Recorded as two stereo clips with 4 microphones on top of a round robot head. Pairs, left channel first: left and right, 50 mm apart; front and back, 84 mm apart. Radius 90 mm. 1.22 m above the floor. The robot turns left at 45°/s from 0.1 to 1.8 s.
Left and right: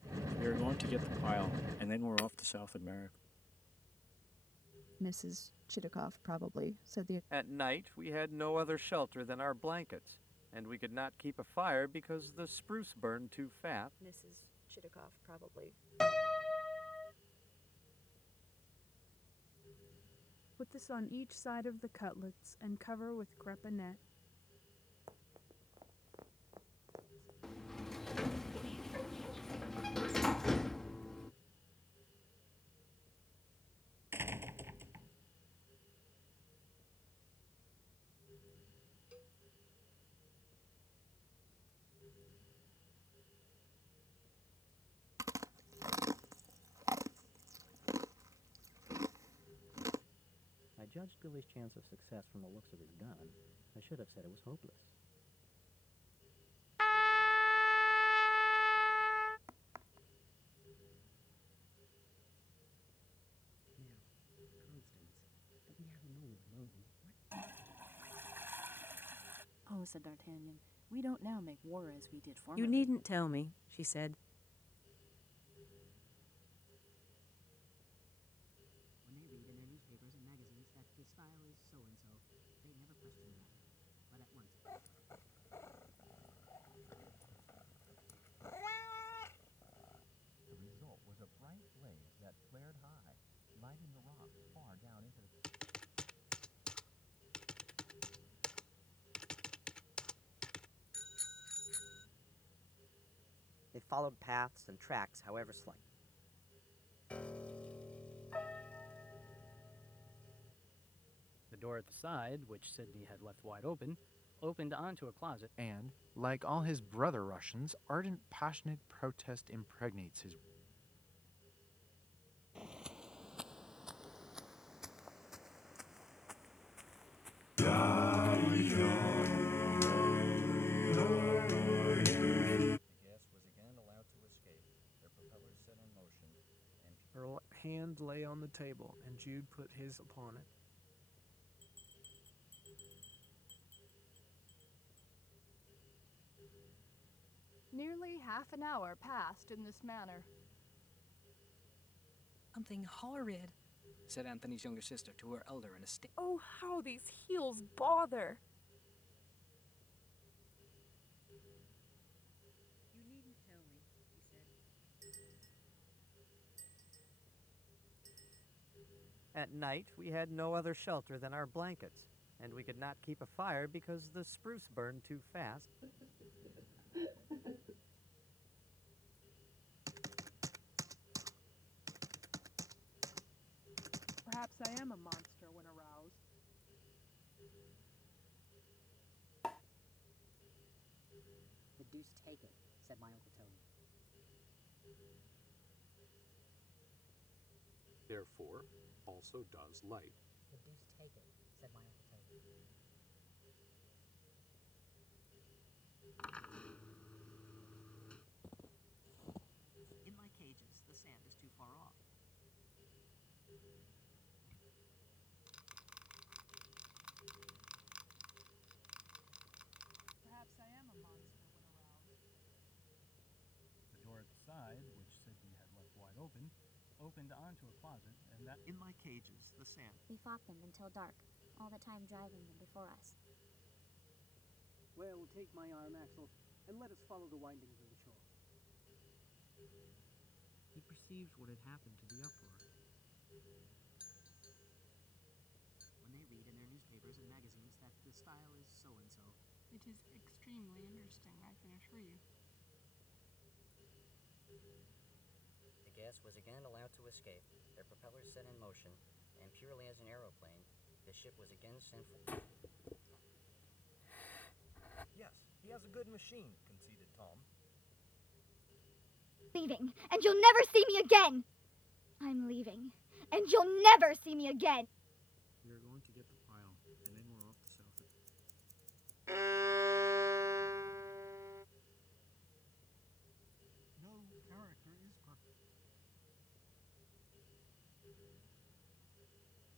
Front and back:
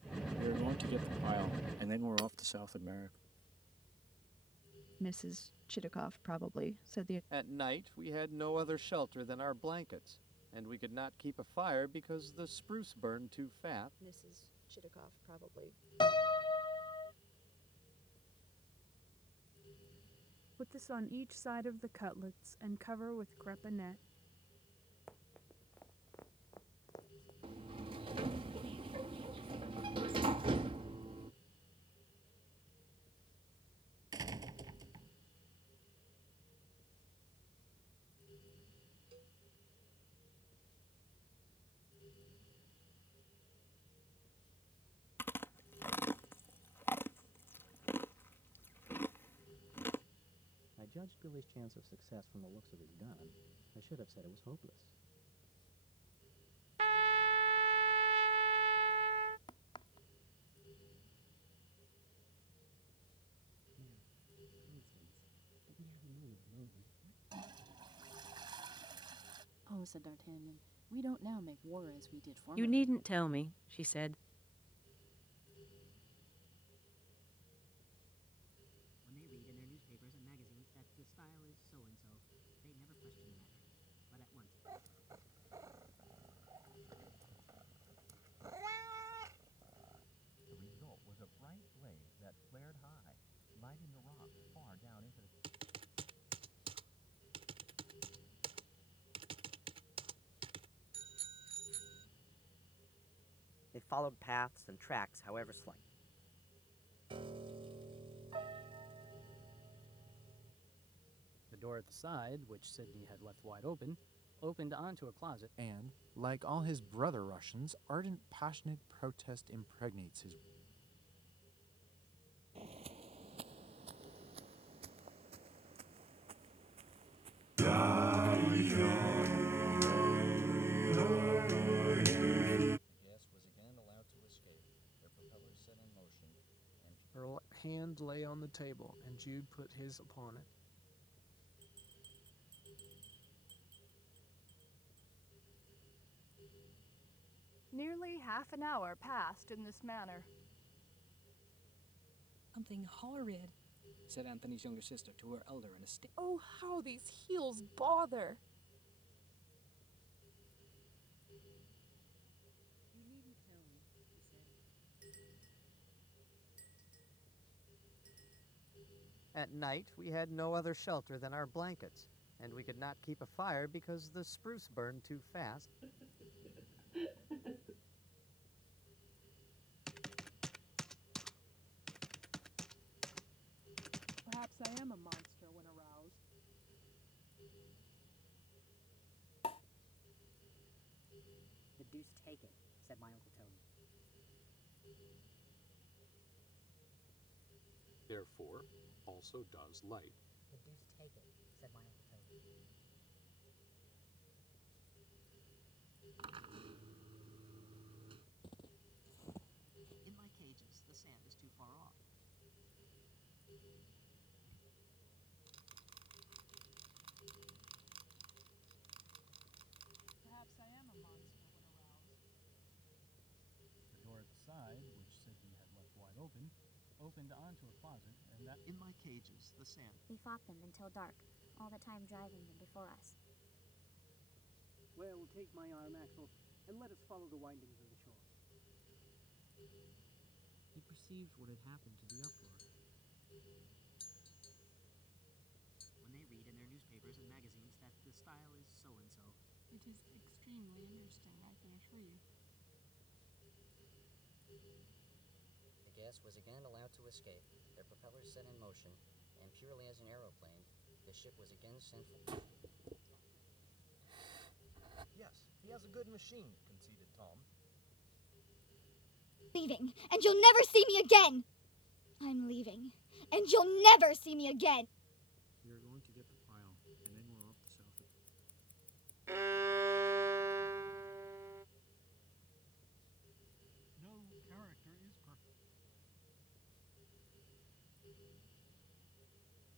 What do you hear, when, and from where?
0.4 s a man speaking: 165° right; by 3.2 s 130° left
2.2 s breaking glass: 145° left
5.0 s a woman speaking: 85° right
7.3 s a man speaking: 140° right
14.0 s a woman speaking: 135° right
16.0 s a piano: 10° left
20.6 s a woman speaking: 120° left
25.1 s running footsteps: 85° right; by 27.3 s 45° right
27.4 s a sliding door: 170° left
34.1 s a door slam: 130° right
39.1 s a cowbell: 155° right
45.2 s chewing: 70° right
50.8 s a man speaking: 135° right
56.8 s a trumpet: straight behind
59.5 s a crack: 40° right
63.8 s a woman speaking: 165° left
67.3 s a toilet flushing: 140° right
69.7 s a woman speaking: 130° right
72.6 s a woman speaking: 70° left
79.0 s a man speaking: 85° right
84.7 s a cat meowing: 125° left
90.5 s a man speaking: 70° right
95.4 s typing on a keyboard: 165° left
100.9 s a bicycle bell: 175° left
103.7 s a man speaking: 65° right
107.1 s a piano: 155° left
111.5 s a man speaking: 145° right
115.6 s a man speaking: 160° right
122.5 s footsteps: 155° right; by 128.5 s 175° right
127.6 s singing: 120° left
132.9 s a man speaking: 40° right
137.1 s a man speaking: 50° right
141.6 s a bell: 135° left
147.7 s a woman speaking: 60° left
152.5 s a man speaking: 175° left
156.2 s a woman speaking: 145° left
162.9 s a woman speaking: 160° left
165.0 s a bell: 100° right
169.3 s a man speaking: 50° right
175.8 s laughter: 100° right
179.9 s typing on a keyboard: 85° right
184.3 s a woman speaking: 155° left
189.4 s a pop: 10° left
191.8 s a man speaking: 65° right
198.1 s a man speaking: 50° right
200.5 s a man speaking: 60° right
206.2 s a drill: 160° left
208.4 s footsteps: 20° left; by 209.9 s 75° left
210.1 s a man speaking: 135° left
214.5 s ticking: 160° right
220.2 s a woman speaking: 45° right
223.9 s a man speaking: 140° left
228.7 s a man speaking: 135° right
230.1 s a woman speaking: 65° right
235.0 s a man speaking: 115° right
240.8 s a man speaking: 145° left
242.1 s a bell: 20° right
246.0 s a man speaking: 95° right
249.7 s a woman speaking: 160° left
255.8 s a man speaking: 140° left
262.3 s breathing: 145° left
265.1 s a man speaking: 135° left
269.6 s a shout: 20° right
275.6 s a man speaking: 120° right
277.1 s scissors: 75° right
279.3 s a violin: 120° right
284.0 s a man speaking: 105° right